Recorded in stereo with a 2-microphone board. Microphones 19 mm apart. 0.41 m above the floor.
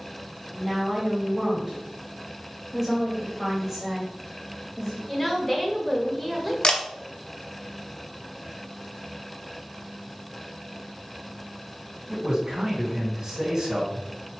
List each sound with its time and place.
0.5 s a woman speaking: 5° right (ahead or behind), 1.6 m
5.1 s a woman speaking: 5° left (ahead or behind), 0.9 m
6.6 s a camera shutter: 50° left (ahead or behind), 0.6 m
12.1 s a man speaking: 30° right (ahead or behind), 2.0 m